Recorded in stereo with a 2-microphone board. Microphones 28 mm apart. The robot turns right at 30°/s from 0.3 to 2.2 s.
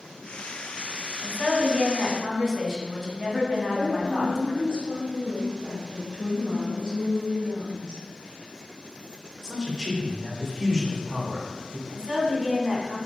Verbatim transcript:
And so began that conversation which had never been out of my thoughts. Such achievement, that diffusion of power. And so began that conversation.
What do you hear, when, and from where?
1.2 s a woman speaking: 5° left (ahead or behind), 1.1 m; by 4.7 s 20° left (ahead or behind), 1.1 m
3.7 s a woman speaking: 30° left (ahead or behind), 1.7 m
9.4 s a man speaking: 10° left (ahead or behind), 1.2 m
11.9 s a woman speaking: 15° right (ahead or behind), 0.9 m